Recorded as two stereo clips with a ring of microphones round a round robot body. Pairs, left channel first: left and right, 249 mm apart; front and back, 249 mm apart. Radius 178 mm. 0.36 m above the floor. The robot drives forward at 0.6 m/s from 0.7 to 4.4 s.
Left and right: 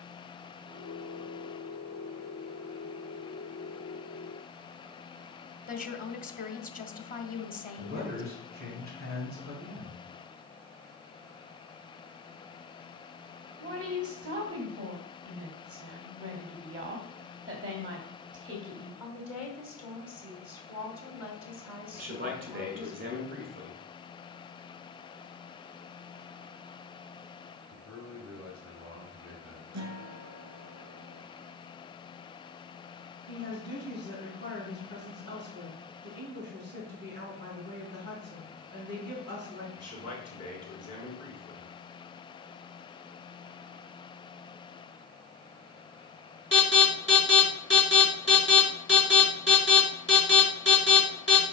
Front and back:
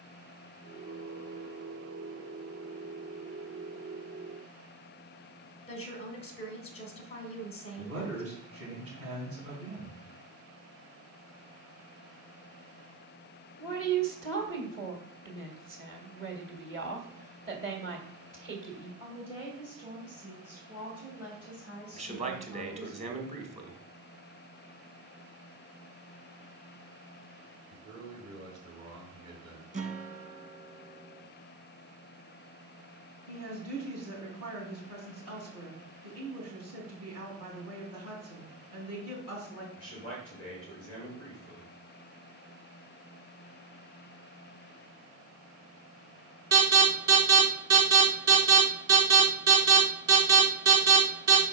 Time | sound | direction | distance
5.7 | a woman speaking | 55° left | 1.1 m
7.8 | a man speaking | 150° left | 3.5 m
13.6 | a woman speaking | 160° right | 2 m
19.0 | a woman speaking | 95° left | 2.5 m
21.9 | a man speaking | 130° right | 1.8 m
27.7 | a man speaking | 175° left | 3 m
29.7 | a guitar | 120° right | 1.3 m
33.3 | a woman speaking | 155° left | 3.5 m
39.8 | a man speaking | 115° left | 4 m
46.5 | an alarm | 160° left | 4 m